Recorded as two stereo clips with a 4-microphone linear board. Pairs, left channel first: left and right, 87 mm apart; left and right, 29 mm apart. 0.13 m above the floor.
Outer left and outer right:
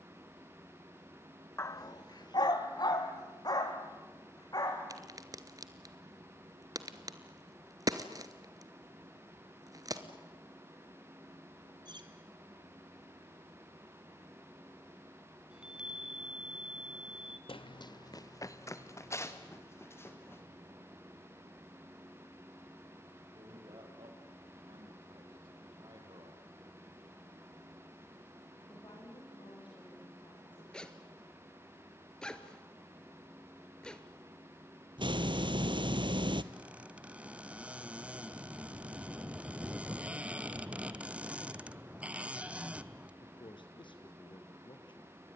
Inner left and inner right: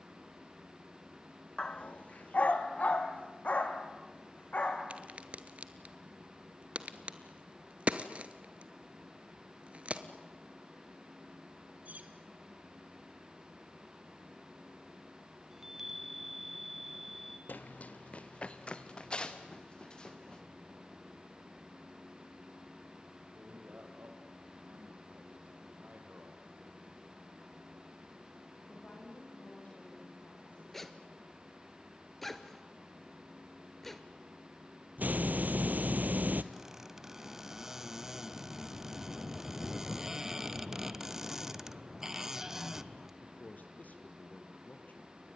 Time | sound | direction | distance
1.6 | a dog barking | 30° left (ahead or behind) | 0.6 m
4.9 | a crack | 45° right (ahead or behind) | 1.2 m
11.8 | cutlery clinking | 55° right (ahead or behind) | 1.9 m
15.5 | a chime | 10° right (ahead or behind) | 1.8 m
17.5 | running footsteps | 80° left | 0.6 m
23.3 | a man speaking | 65° right (ahead or behind) | 4.5 m
28.7 | a woman speaking | 70° left (ahead or behind) | 9.5 m
30.7 | a zipper | 10° left (ahead or behind) | 1.3 m
35.0 | a hiss | 65° right (ahead or behind) | 0.9 m
36.5 | a squeak | 15° right (ahead or behind) | 0.7 m
43.2 | a man speaking | 65° left (ahead or behind) | 3 m